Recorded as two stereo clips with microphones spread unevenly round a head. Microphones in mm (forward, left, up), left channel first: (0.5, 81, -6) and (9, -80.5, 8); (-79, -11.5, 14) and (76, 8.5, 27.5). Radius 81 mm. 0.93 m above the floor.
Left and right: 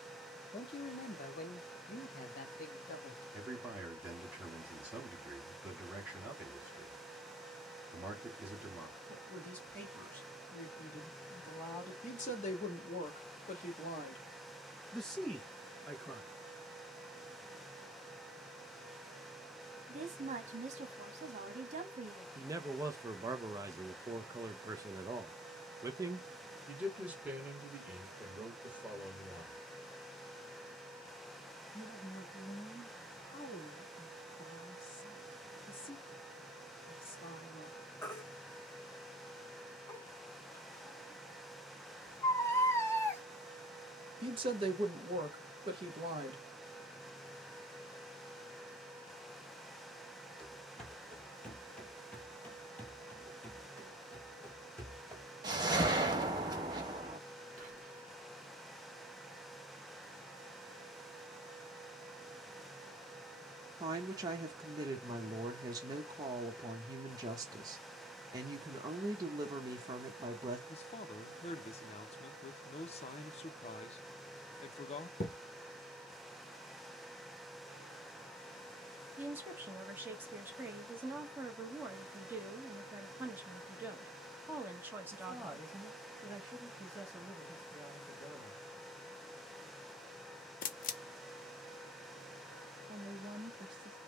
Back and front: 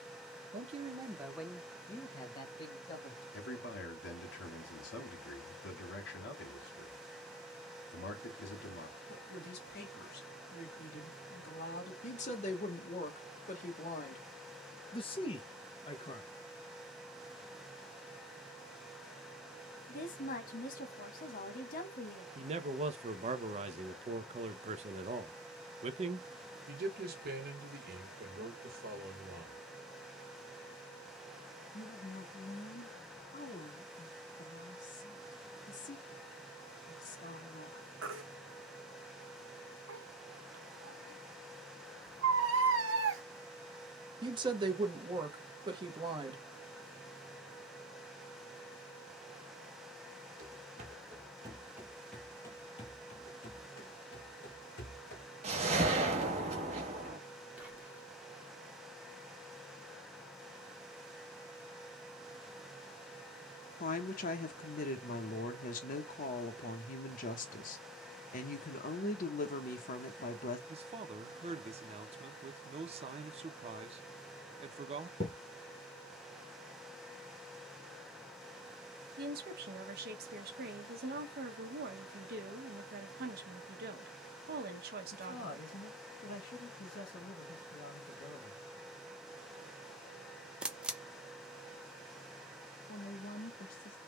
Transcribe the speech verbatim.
Don't you remember when you had that big double? Every buyer then determines in some degree the direction of industry. The market is a demand. With his papers, he repeated aloud. He'd said they wouldn't work, but he'd lied. The seed, I cried. This much Mister Force has already done for you. He never was for barbarizing a poor colored person at all. Whipping? He dipped his pen into the ink and wrote the following line. You have made me whole of myself, the secret of Starlight. He'd said they wouldn't work, but he'd lied. crime which I have committed, my lord, has no call upon human justice, and you can only deliver me from it by breath. His father heard this announcement with no sign of surprise, and forgot. The inscription over Shakespeare's grave is an offer of reward if you do, and a threat of punishment if you don't. All in choice dogma. It's odd, isn't it? That I shouldn't possess a little histrionic ability. Only one persistent.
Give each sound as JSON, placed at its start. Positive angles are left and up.
{"t": 0.5, "sound": "a man speaking", "azimuth_deg": 40, "distance_m": 0.7}
{"t": 3.3, "sound": "a man speaking", "azimuth_deg": -170, "distance_m": 1.6}
{"t": 9.1, "sound": "a woman speaking", "azimuth_deg": 170, "distance_m": 1.8}
{"t": 12.0, "sound": "a woman speaking", "azimuth_deg": 140, "distance_m": 1.3}
{"t": 14.9, "sound": "a man speaking", "azimuth_deg": 170, "distance_m": 0.7}
{"t": 19.9, "sound": "a woman speaking", "azimuth_deg": -140, "distance_m": 1.1}
{"t": 22.4, "sound": "a man speaking", "azimuth_deg": -20, "distance_m": 0.6}
{"t": 26.7, "sound": "a man speaking", "azimuth_deg": -5, "distance_m": 1.4}
{"t": 31.7, "sound": "a woman speaking", "azimuth_deg": 150, "distance_m": 1.3}
{"t": 38.0, "sound": "a baby crying", "azimuth_deg": 15, "distance_m": 0.8}
{"t": 44.2, "sound": "a woman speaking", "azimuth_deg": -40, "distance_m": 0.9}
{"t": 50.4, "sound": "running footsteps", "azimuth_deg": 0, "distance_m": 1.3}
{"t": 55.4, "sound": "a whoosh", "azimuth_deg": -30, "distance_m": 1.0}
{"t": 57.6, "sound": "whispering", "azimuth_deg": -75, "distance_m": 1.2}
{"t": 63.8, "sound": "a woman speaking", "azimuth_deg": -155, "distance_m": 0.8}
{"t": 70.7, "sound": "a man speaking", "azimuth_deg": 55, "distance_m": 0.6}
{"t": 75.2, "sound": "a thud", "azimuth_deg": 130, "distance_m": 1.9}
{"t": 79.2, "sound": "a woman speaking", "azimuth_deg": -5, "distance_m": 1.0}
{"t": 85.1, "sound": "a man speaking", "azimuth_deg": -175, "distance_m": 2.0}
{"t": 90.6, "sound": "a camera shutter", "azimuth_deg": 95, "distance_m": 0.5}
{"t": 92.9, "sound": "a woman speaking", "azimuth_deg": -155, "distance_m": 0.6}